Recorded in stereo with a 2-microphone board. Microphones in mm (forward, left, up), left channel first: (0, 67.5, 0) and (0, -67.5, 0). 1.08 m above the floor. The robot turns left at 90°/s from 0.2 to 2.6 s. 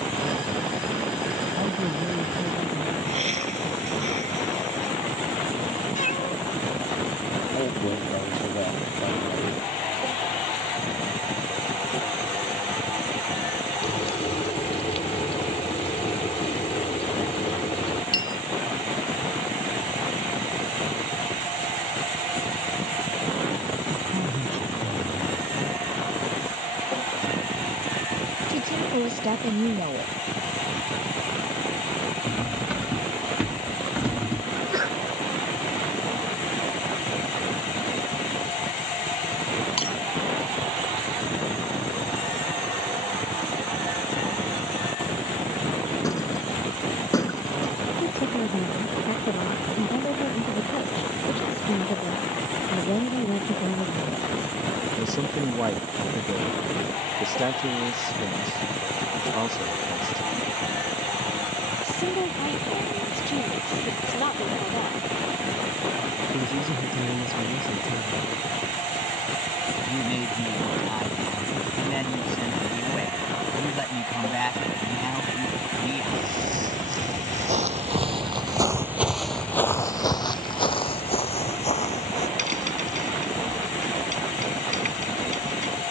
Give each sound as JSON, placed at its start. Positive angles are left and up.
{"t": 1.6, "sound": "a man speaking", "azimuth_deg": -115}
{"t": 3.1, "sound": "laughter", "side_deg": -55}
{"t": 6.0, "sound": "a cat meowing", "side_deg": 65}
{"t": 7.5, "sound": "a man speaking", "side_deg": 60}
{"t": 13.8, "sound": "frying", "side_deg": 45}
{"t": 18.1, "sound": "a bell", "side_deg": 30}
{"t": 23.9, "sound": "a man speaking", "side_deg": -50}
{"t": 28.5, "sound": "a woman speaking", "side_deg": -75}
{"t": 32.3, "sound": "cutlery clinking", "side_deg": -10}
{"t": 34.5, "sound": "a sneeze", "side_deg": -25}
{"t": 39.8, "sound": "breaking glass", "side_deg": 45}
{"t": 46.0, "sound": "a thud", "side_deg": 25}
{"t": 48.0, "sound": "a woman speaking", "side_deg": 45}
{"t": 55.0, "sound": "a man speaking", "side_deg": -25}
{"t": 61.8, "sound": "a woman speaking", "side_deg": 45}
{"t": 66.3, "sound": "a man speaking", "side_deg": -85}
{"t": 69.9, "sound": "a man speaking", "side_deg": 5}
{"t": 76.1, "sound": "footsteps", "side_deg": -70}
{"t": 82.4, "sound": "a crack", "side_deg": -60}